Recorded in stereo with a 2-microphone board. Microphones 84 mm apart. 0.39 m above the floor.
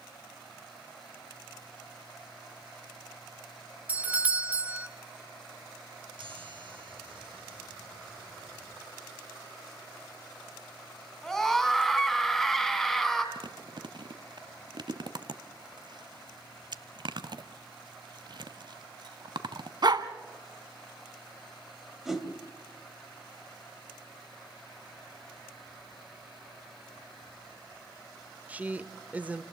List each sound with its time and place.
3.9 s a doorbell: 15° right (ahead or behind), 1.2 m
6.2 s a chime: 90° right, 7.5 m
11.2 s a scream: 5° left (ahead or behind), 3 m
13.3 s chewing: 65° right (ahead or behind), 0.8 m
19.8 s a dog barking: 60° right (ahead or behind), 1.2 m
22.1 s a whoosh: 5° right (ahead or behind), 2.5 m
28.5 s a woman speaking: 15° right (ahead or behind), 0.9 m